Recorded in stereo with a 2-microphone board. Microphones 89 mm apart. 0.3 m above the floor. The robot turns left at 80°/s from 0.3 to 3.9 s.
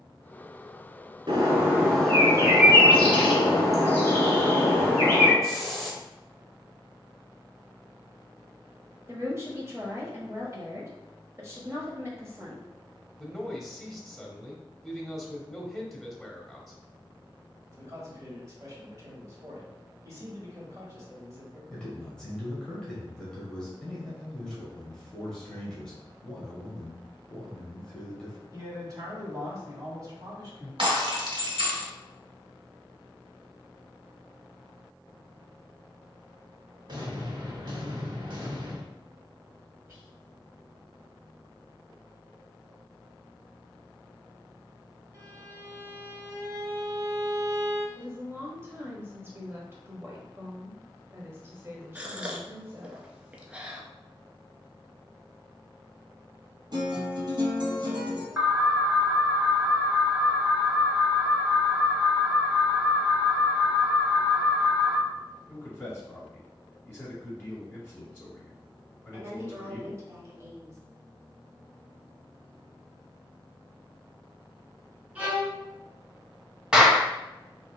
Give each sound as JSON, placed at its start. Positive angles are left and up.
{"t": 1.3, "sound": "a bird", "azimuth_deg": -125, "distance_m": 1.4}
{"t": 5.4, "sound": "a hiss", "side_deg": 5, "distance_m": 1.0}
{"t": 9.1, "sound": "a woman speaking", "side_deg": -30, "distance_m": 1.2}
{"t": 13.2, "sound": "a man speaking", "side_deg": 0, "distance_m": 1.1}
{"t": 17.7, "sound": "a man speaking", "side_deg": -40, "distance_m": 1.9}
{"t": 21.7, "sound": "a man speaking", "side_deg": 10, "distance_m": 1.3}
{"t": 28.5, "sound": "a man speaking", "side_deg": -35, "distance_m": 1.9}
{"t": 30.8, "sound": "breaking glass", "side_deg": -70, "distance_m": 1.4}
{"t": 36.9, "sound": "an explosion", "side_deg": -60, "distance_m": 1.7}
{"t": 39.9, "sound": "whispering", "side_deg": -25, "distance_m": 1.9}
{"t": 45.1, "sound": "a violin", "side_deg": -40, "distance_m": 1.0}
{"t": 48.0, "sound": "a woman speaking", "side_deg": -25, "distance_m": 1.1}
{"t": 52.0, "sound": "a gasp", "side_deg": -15, "distance_m": 0.7}
{"t": 56.7, "sound": "a guitar", "side_deg": -50, "distance_m": 1.9}
{"t": 58.4, "sound": "an alarm", "side_deg": -10, "distance_m": 1.1}
{"t": 65.5, "sound": "a man speaking", "side_deg": 15, "distance_m": 1.3}
{"t": 69.1, "sound": "a woman speaking", "side_deg": -35, "distance_m": 1.4}
{"t": 75.2, "sound": "a violin", "side_deg": -15, "distance_m": 1.3}
{"t": 76.7, "sound": "a clap", "side_deg": -10, "distance_m": 0.9}